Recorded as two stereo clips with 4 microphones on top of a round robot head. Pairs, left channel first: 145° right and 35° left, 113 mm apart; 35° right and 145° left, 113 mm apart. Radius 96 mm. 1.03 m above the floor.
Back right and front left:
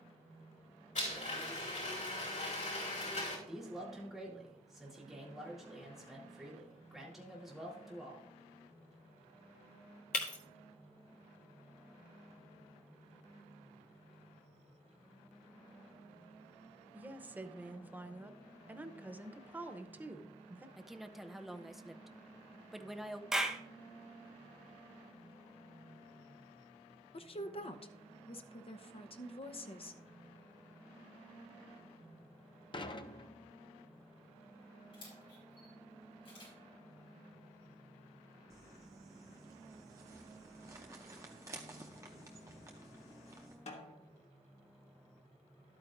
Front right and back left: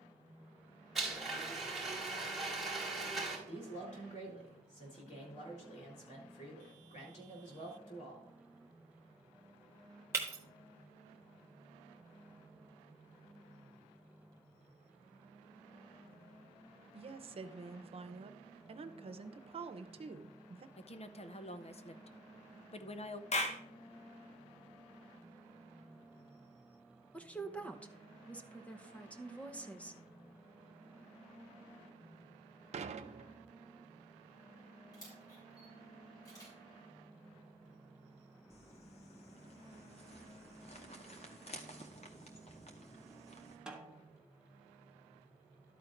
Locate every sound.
0.9 s a blender: 130° right, 4.5 m
3.5 s a man speaking: 50° right, 3.5 m
10.1 s breaking glass: 150° right, 0.9 m
16.9 s a woman speaking: 115° left, 0.8 m
20.8 s a woman speaking: 50° right, 0.7 m
23.3 s a clap: 45° right, 1.0 m
27.1 s a woman speaking: 115° right, 0.9 m
32.7 s dishes clattering: 170° left, 0.6 m
34.9 s a camera shutter: 95° right, 5 m
38.5 s crumpling: 20° right, 0.5 m
43.7 s a snare drum: 135° right, 1.6 m